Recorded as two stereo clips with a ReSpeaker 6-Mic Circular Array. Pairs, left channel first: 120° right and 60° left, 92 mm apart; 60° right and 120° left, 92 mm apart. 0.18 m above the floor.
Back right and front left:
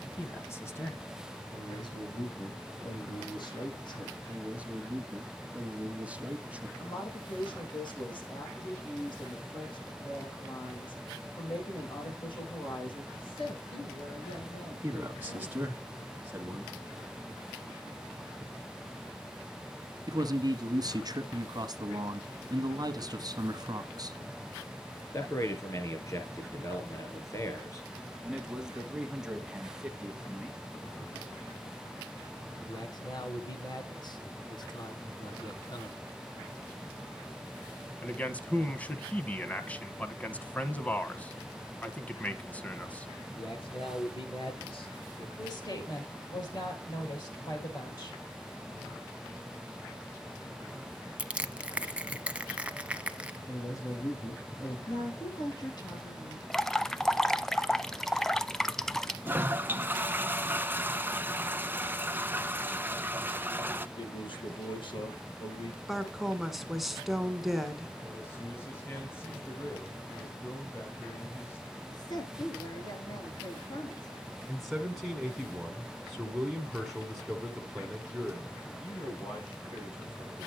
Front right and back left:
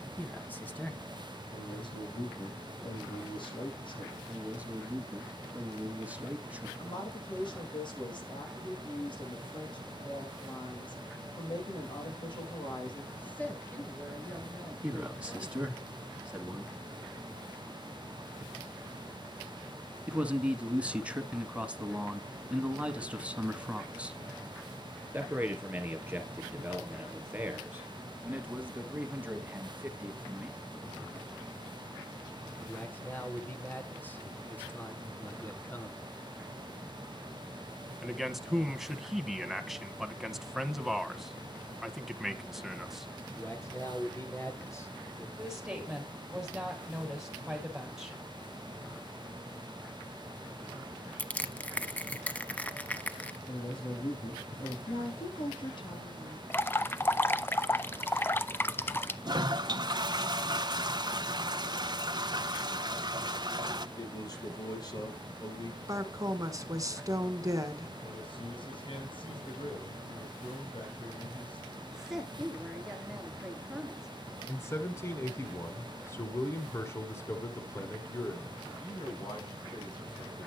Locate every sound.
0.2 s a man speaking: 105° right, 1.7 m
1.5 s a man speaking: 85° right, 7 m
4.3 s a man speaking: 100° left, 1.3 m
6.8 s a woman speaking: 90° right, 7 m
13.2 s a woman speaking: 130° right, 4 m
14.8 s a man speaking: 80° left, 1.3 m
20.1 s a man speaking: 50° left, 1.4 m
25.1 s a man speaking: 175° right, 4 m
28.2 s a man speaking: 125° left, 1.1 m
32.7 s a man speaking: 120° right, 1.7 m
38.0 s a man speaking: 160° right, 1.1 m
43.4 s a man speaking: 115° right, 4 m
45.4 s a woman speaking: 155° right, 5.5 m
51.2 s crushing: 5° right, 0.8 m
53.5 s a man speaking: 75° right, 2.5 m
54.9 s a woman speaking: 80° right, 3.5 m
56.5 s dripping: 40° right, 0.5 m
59.2 s a toilet flushing: 120° left, 0.6 m
64.0 s a man speaking: 100° right, 2.5 m
65.9 s a woman speaking: 145° left, 1.5 m
68.0 s a man speaking: 55° right, 3.5 m
71.9 s a woman speaking: 155° right, 2.5 m
74.5 s a man speaking: 30° right, 1.6 m
78.7 s a man speaking: 100° right, 8.5 m